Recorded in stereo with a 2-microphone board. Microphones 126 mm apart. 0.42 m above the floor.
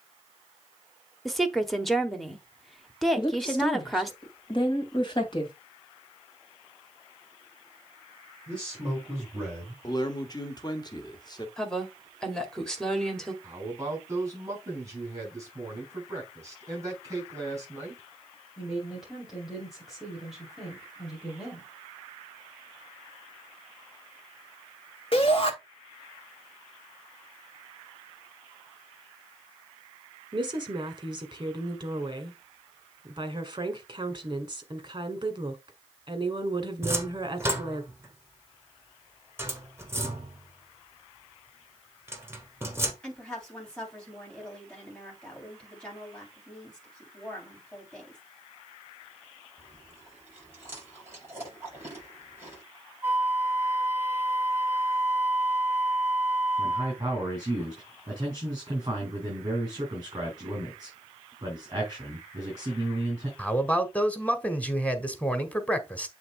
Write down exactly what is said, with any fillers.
The secret's in Germany. Dick, Look you should not have crossed... Then reflective. This smoke was red. Palermo, June twentieth. Set cover and let cook slowly until... How about those muffins you had this morning for breakfast? And that cake last night? You made an attempt and didn't succeed, I should think. And you give in. Missus Matthews appeared in the doorway. By her frank countenance and kindly look, anyone would have known her at a glance. And perhaps one suffers more in Italy than in America, owing to the general lack of means to keep warm on cold days. When high power is used, attention is confined within very circumscribed limits, but its action is exceedingly intense. How about those muffins you had this morning for breakfast?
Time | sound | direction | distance
1.2 | a woman speaking | centre (ahead or behind) | 1.1 m
3.2 | a woman speaking | 40° left (ahead or behind) | 2.5 m
8.5 | a man speaking | 15° right (ahead or behind) | 5.5 m
9.8 | a man speaking | 35° left (ahead or behind) | 1.2 m
11.6 | a woman speaking | 5° left (ahead or behind) | 2.0 m
13.4 | a man speaking | 25° right (ahead or behind) | 4.5 m
18.6 | a woman speaking | 5° right (ahead or behind) | 3 m
25.1 | a shout | 45° left (ahead or behind) | 2 m
30.3 | a woman speaking | 35° right (ahead or behind) | 1.7 m
36.8 | a cupboard door | 20° right (ahead or behind) | 1.4 m
43.0 | a woman speaking | 5° left (ahead or behind) | 3.5 m
49.6 | chewing | 20° right (ahead or behind) | 6 m
53.0 | a flute | 15° right (ahead or behind) | 1.6 m
56.6 | a man speaking | 30° right (ahead or behind) | 3.5 m
63.4 | a man speaking | 10° left (ahead or behind) | 1.3 m